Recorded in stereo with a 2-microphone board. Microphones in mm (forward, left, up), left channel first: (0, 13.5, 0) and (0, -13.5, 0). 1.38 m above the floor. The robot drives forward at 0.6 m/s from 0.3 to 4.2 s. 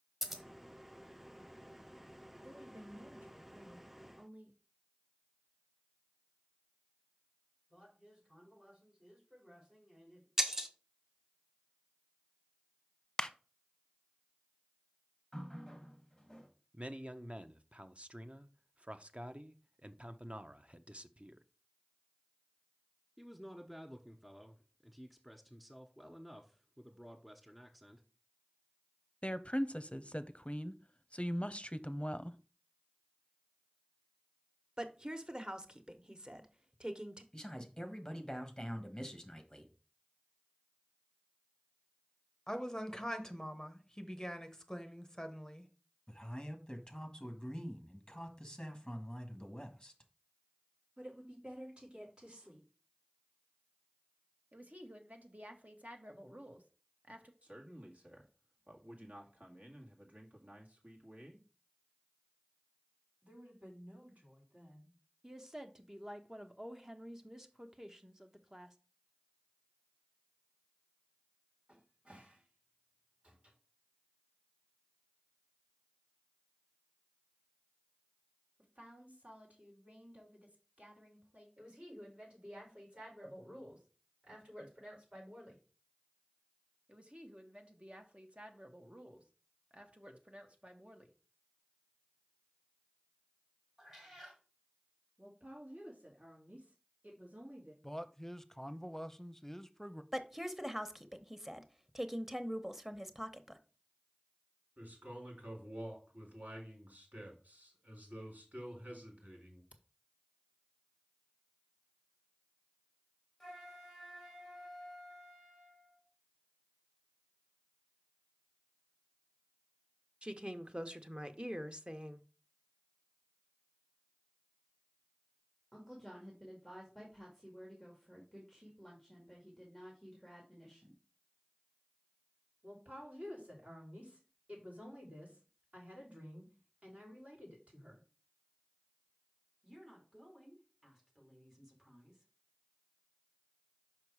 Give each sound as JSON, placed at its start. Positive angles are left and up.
{"t": 0.2, "sound": "scissors", "side_deg": -10, "distance_m": 1.2}
{"t": 2.4, "sound": "a woman speaking", "side_deg": -80, "distance_m": 1.8}
{"t": 7.7, "sound": "a man speaking", "side_deg": -25, "distance_m": 5.0}
{"t": 10.4, "sound": "breaking glass", "side_deg": -15, "distance_m": 0.8}
{"t": 13.2, "sound": "a clap", "side_deg": 25, "distance_m": 0.5}
{"t": 15.3, "sound": "a running tap", "side_deg": 15, "distance_m": 2.5}
{"t": 16.7, "sound": "a man speaking", "side_deg": -50, "distance_m": 0.6}
{"t": 23.2, "sound": "a man speaking", "side_deg": 0, "distance_m": 1.0}
{"t": 29.2, "sound": "a woman speaking", "side_deg": 50, "distance_m": 0.6}
{"t": 34.8, "sound": "a woman speaking", "side_deg": -35, "distance_m": 0.9}
{"t": 37.3, "sound": "a man speaking", "side_deg": 20, "distance_m": 1.5}
{"t": 42.5, "sound": "a woman speaking", "side_deg": 20, "distance_m": 1.1}
{"t": 46.1, "sound": "a man speaking", "side_deg": 25, "distance_m": 1.5}
{"t": 51.0, "sound": "a woman speaking", "side_deg": -35, "distance_m": 4.0}
{"t": 54.5, "sound": "a woman speaking", "side_deg": -75, "distance_m": 1.3}
{"t": 57.4, "sound": "a man speaking", "side_deg": -75, "distance_m": 2.0}
{"t": 63.2, "sound": "a woman speaking", "side_deg": -70, "distance_m": 3.5}
{"t": 65.2, "sound": "a woman speaking", "side_deg": -15, "distance_m": 1.1}
{"t": 71.7, "sound": "a cupboard door", "side_deg": -50, "distance_m": 2.5}
{"t": 78.6, "sound": "a woman speaking", "side_deg": -70, "distance_m": 3.0}
{"t": 81.6, "sound": "a woman speaking", "side_deg": -40, "distance_m": 5.0}
{"t": 86.9, "sound": "a woman speaking", "side_deg": -50, "distance_m": 1.5}
{"t": 93.8, "sound": "a cat meowing", "side_deg": -15, "distance_m": 2.0}
{"t": 95.2, "sound": "a woman speaking", "side_deg": -60, "distance_m": 2.5}
{"t": 97.8, "sound": "a man speaking", "side_deg": 15, "distance_m": 0.5}
{"t": 100.1, "sound": "a woman speaking", "side_deg": -15, "distance_m": 0.8}
{"t": 104.8, "sound": "a man speaking", "side_deg": -80, "distance_m": 4.0}
{"t": 109.7, "sound": "a camera shutter", "side_deg": -60, "distance_m": 1.0}
{"t": 113.4, "sound": "a flute", "side_deg": 5, "distance_m": 2.5}
{"t": 120.2, "sound": "a woman speaking", "side_deg": -40, "distance_m": 0.7}
{"t": 125.7, "sound": "a woman speaking", "side_deg": 0, "distance_m": 2.0}
{"t": 132.6, "sound": "a woman speaking", "side_deg": -60, "distance_m": 4.5}
{"t": 139.6, "sound": "a woman speaking", "side_deg": -10, "distance_m": 3.0}